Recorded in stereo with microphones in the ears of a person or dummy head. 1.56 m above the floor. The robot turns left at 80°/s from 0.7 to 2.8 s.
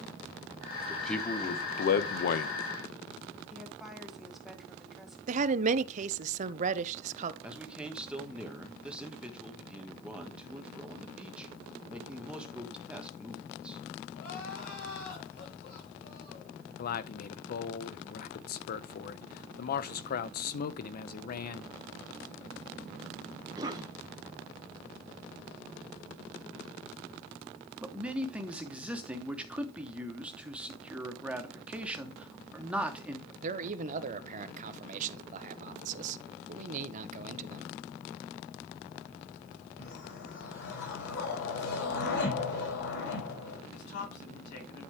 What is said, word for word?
The people were bled white. He had fires in his bedroom and dressing. They had in many cases some reddish discoloration. As we came still nearer, this individual began to run to and fro on the beach, making the most grotesque movements. Lively made a bold and rapid spurt for it, the marshal's crowd smoking him as he ran. But many things existing which could be used to secure gratification are not in... There are even other apparent confirmations of the hypothesis, but we need not go into them.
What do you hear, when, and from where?
0.9 s a man speaking: 170° right, 0.9 m; by 2.6 s 60° left, 0.9 m
3.5 s a woman speaking: 5° right (ahead or behind), 1.7 m
5.3 s a woman speaking: 45° right (ahead or behind), 0.6 m
7.4 s a man speaking: 10° right (ahead or behind), 1.5 m
14.1 s crying: 60° left (ahead or behind), 7.5 m
16.8 s a man speaking: 55° left (ahead or behind), 0.6 m
23.6 s a cough: 25° right (ahead or behind), 1.0 m
27.8 s a man speaking: 5° right (ahead or behind), 0.8 m
33.4 s a man speaking: 50° right (ahead or behind), 1.0 m
39.8 s a whoosh: 80° left, 5 m
43.7 s a woman speaking: 60° left (ahead or behind), 5.5 m